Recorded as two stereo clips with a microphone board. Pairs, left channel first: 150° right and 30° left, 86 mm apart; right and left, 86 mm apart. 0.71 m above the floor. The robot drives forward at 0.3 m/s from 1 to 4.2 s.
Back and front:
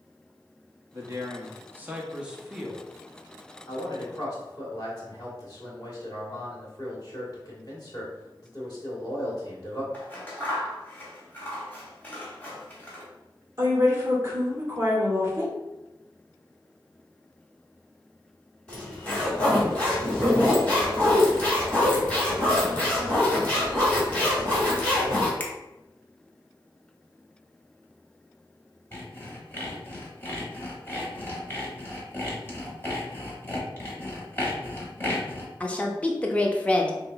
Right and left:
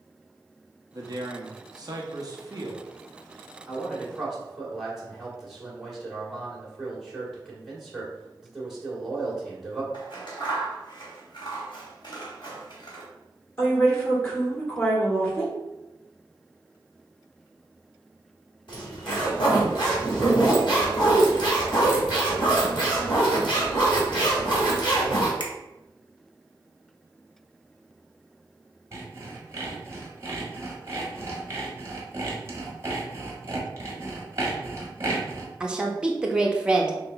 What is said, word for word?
The daring Cypress Field. I wanted to cross the footlights and help the slim-waisted Armand in the frilled shirt to convince her that there was still loyalty and devotion. Are you ready for a coup requiring a lot of it? I shall beat the great Fred.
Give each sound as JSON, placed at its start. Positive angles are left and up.
{"t": 0.9, "sound": "a man speaking", "azimuth_deg": 70, "distance_m": 0.8}
{"t": 3.7, "sound": "a man speaking", "azimuth_deg": 175, "distance_m": 1.5}
{"t": 9.9, "sound": "scissors", "azimuth_deg": -80, "distance_m": 1.8}
{"t": 13.6, "sound": "a woman speaking", "azimuth_deg": -25, "distance_m": 1.9}
{"t": 18.7, "sound": "a zipper", "azimuth_deg": -70, "distance_m": 1.9}
{"t": 25.4, "sound": "a finger snap", "azimuth_deg": -80, "distance_m": 0.8}
{"t": 28.9, "sound": "sawing", "azimuth_deg": 145, "distance_m": 1.2}
{"t": 35.6, "sound": "a woman speaking", "azimuth_deg": 155, "distance_m": 0.6}